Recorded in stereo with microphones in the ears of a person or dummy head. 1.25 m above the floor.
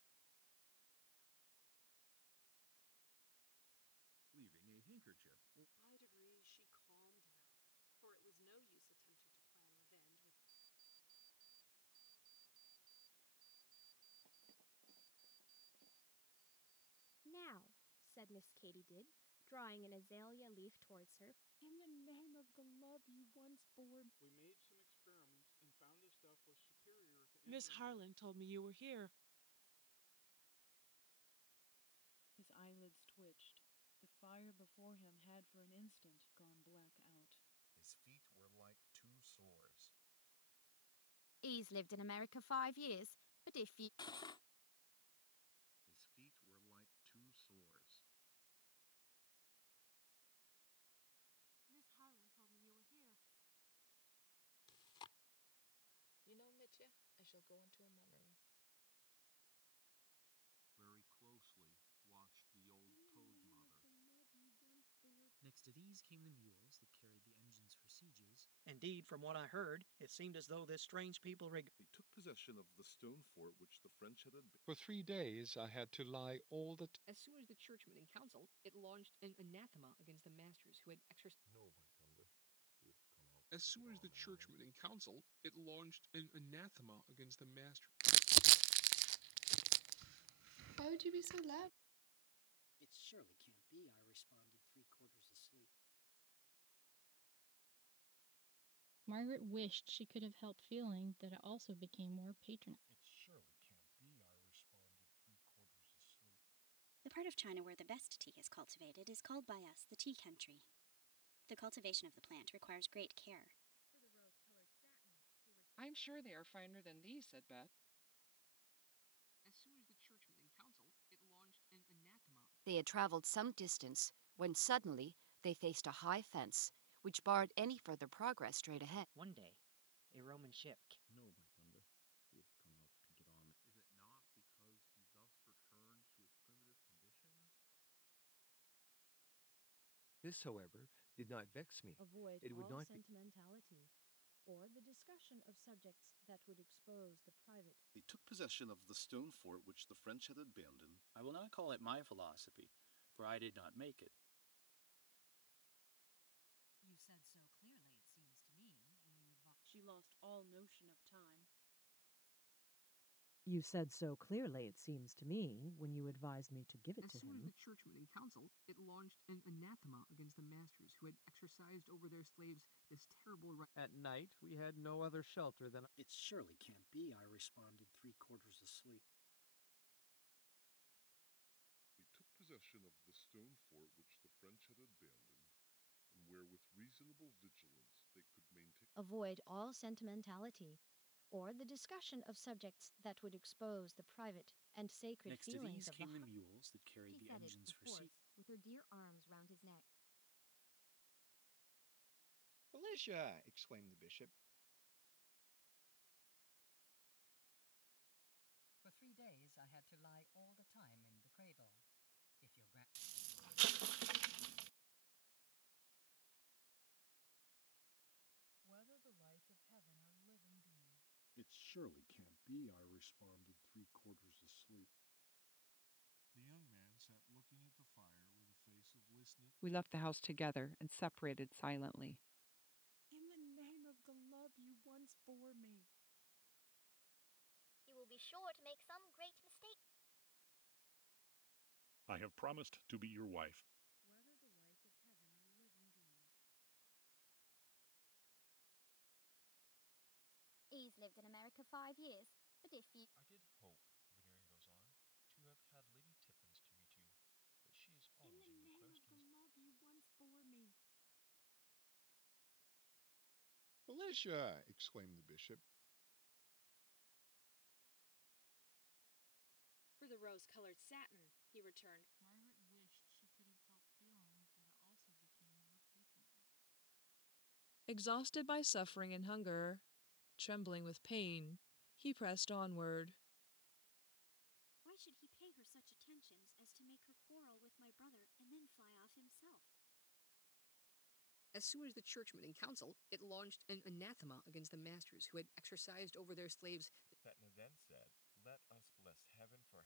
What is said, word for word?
leaving a handkerchief. By degrees she calmed down, for it was no use attempting to plan revenge with... Now, said Miss Katydid, drawing an azalea leaf towards her, in the name of the love you once bore... We made some experiments and found the stuff was superior to... Miss Harlan told me you were here. His eyelids twitched. The fire before him had for an instant gone black out. His feet were like two sores. He's lived in America five years, but if you... His feet were like two sores. Miss Harlan told me you were here. You know, Mitya, I shall go into a memory. Very closely watched the old toad mother. Next to these came the mules that carried the engines for sieges. Indeed, from what I heard, it seemed as though this strange people reg- They took possession of the stone fort which the French had... For three days I had to lie all the... T as soon as the church met in council, it launched an anathema against the masters who had exercised... No, my thunder. As soon as the church met in council, it launched an anathema against the master... Why would you be so loud? It surely can't be, I responded, three quarters asleep. Margaret wished she could have helped feeling that it also became more patronizing. It surely can't be, I responded, three quarters asleep. The part of China where the best tea is cultivated is called by us the tea country. The cultivation of the plant requires great care. I'm sure they are finer than these, said Beth. As soon as the church met in council, it launched an anathema. They had traveled some distance when suddenly they faced a high fence which barred any further progress straight ahead. One day, a Roman ship... No, my thunder. He had come up to get on. Is it not because he thus returned to his primitive condition? This, however, did not vex me. Avoid it would all not sentimentality. Or the discussion of subjects that would expose the private. They took possession of the stone fort which the French had abandoned. I will not call it my philosophy, for I did not make it. You said so clearly, it seems to me, when you advised... She lost all notion of time. You said so clearly, it seems to me, when you advised me to give it as to him. As soon as the church met in council, it launched an anathema against the masters who had exercised over their slaves this terrible right. At night, we had no other shelter than... It surely can't be, I responded, three quarters asleep. They took possession of the stone fort which the French had abandoned, and where with reasonable vigilance they could maintain... Avoid all sentimentality. Or the discussion of subjects that would expose the private and sacred Next feelings of the... Next to these came the, the mules that carried she the engines for sea. With her dear arms round his neck. Felicia! Exclaimed the bishop. For three days I had to lie all the time in the cradle. If your grand... Whether the light of heaven are living beings. It surely can't be, I responded, three quarters asleep. The young man sat looking at the fire with a face of listening. We left the house together and separated silently. In the name of the love you once bore me. You will be sure to make some great mistake. I have promised to be your wife. Whether the light of heaven are living beings. He's lived in America five years, but if you... I did hope, Veneering goes on, to have had Lady Tippins to meet you, but she is always in your questions. In the name of the love you once bore me. Felicia! Exclaimed the bishop. For the rose-colored satin, he returned. Margaret wished she could have helped feeling that it also became more patronizing. Exhausted by suffering and hunger, trembling with pain, he pressed onward. Why should he pay her such attentions as to make her quarrel with my brother and then fly off himself? As soon as the church met in council, it launched an anathema against the masters who had exercised over their slaves. Thetna then said, "Let us bless heaven for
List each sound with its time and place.
4.3 s a man speaking: 70° right (ahead or behind)
5.8 s a woman speaking: 85° left
10.5 s an alarm clock: 75° right (ahead or behind)
17.2 s a woman speaking: 20° left (ahead or behind)
21.6 s a woman speaking: 25° left (ahead or behind)
24.2 s a man speaking: 40° left (ahead or behind)
27.5 s a woman speaking: 60° right (ahead or behind)
32.4 s a woman speaking: 35° left (ahead or behind)
37.8 s a man speaking: 65° right (ahead or behind)
41.4 s a woman speaking: 75° left (ahead or behind)
44.0 s cutlery clinking: 25° left (ahead or behind)
45.9 s a man speaking: 5° left (ahead or behind)
51.7 s a woman speaking: 15° right (ahead or behind)
54.7 s chewing: 20° left (ahead or behind)
56.3 s a woman speaking: 55° left (ahead or behind)
60.8 s a man speaking: 20° right (ahead or behind)
62.9 s a woman speaking: 50° left (ahead or behind)
65.4 s a man speaking: 80° right
68.7 s a man speaking: 60° right (ahead or behind)
71.8 s a man speaking: 55° left (ahead or behind)
74.7 s a man speaking: 5° right (ahead or behind)
77.1 s a man speaking: 35° right (ahead or behind)
81.5 s a man speaking: 50° right (ahead or behind)
83.5 s a man speaking: 15° right (ahead or behind)
88.0 s crumpling: 60° right (ahead or behind)
92.8 s a man speaking: 70° left (ahead or behind)
99.1 s a woman speaking: 35° right (ahead or behind)
102.9 s a man speaking: 45° right (ahead or behind)
107.0 s a woman speaking: 55° right (ahead or behind)
113.9 s a woman speaking: 55° left (ahead or behind)
115.8 s a woman speaking: 10° left (ahead or behind)
119.4 s a man speaking: 10° left (ahead or behind)
122.7 s a woman speaking: 80° right
129.2 s a man speaking: 20° right (ahead or behind)
131.1 s a man speaking: 35° left (ahead or behind)
133.6 s a man speaking: centre (ahead or behind)
140.2 s a man speaking: 15° left (ahead or behind)
142.0 s a woman speaking: 60° right (ahead or behind)
147.9 s a man speaking: 75° right (ahead or behind)
151.2 s a man speaking: 80° right
156.8 s a woman speaking: 90° left
159.7 s a woman speaking: 55° right (ahead or behind)
163.5 s a woman speaking: 20° left (ahead or behind)
167.0 s a man speaking: 85° left
173.8 s a man speaking: 75° left (ahead or behind)
176.0 s a man speaking: 70° left (ahead or behind)
182.0 s a man speaking: 5° right (ahead or behind)
189.0 s a woman speaking: 5° left (ahead or behind)
195.3 s a man speaking: 55° right (ahead or behind)
197.1 s a woman speaking: 85° left
202.7 s a man speaking: 40° right (ahead or behind)
208.8 s a man speaking: 55° left (ahead or behind)
212.9 s an explosion: 70° right (ahead or behind)
218.6 s a woman speaking: 70° right (ahead or behind)
221.4 s a man speaking: 70° left (ahead or behind)
226.3 s a man speaking: 85° right
229.6 s a woman speaking: 15° left (ahead or behind)
233.1 s a woman speaking: 75° right (ahead or behind)
237.9 s a woman speaking: 10° left (ahead or behind)
242.1 s a man speaking: 40° right (ahead or behind)
244.0 s a woman speaking: 50° left (ahead or behind)
250.7 s a woman speaking: 20° left (ahead or behind)
253.2 s a man speaking: 5° right (ahead or behind)
258.2 s a woman speaking: 30° left (ahead or behind)
263.9 s a man speaking: 25° right (ahead or behind)
270.0 s a woman speaking: 50° left (ahead or behind)
272.2 s a woman speaking: 75° right (ahead or behind)
277.9 s a woman speaking: 35° left (ahead or behind)
284.9 s a woman speaking: 80° left
291.5 s a man speaking: 20° left (ahead or behind)
297.2 s a man speaking: 45° left (ahead or behind)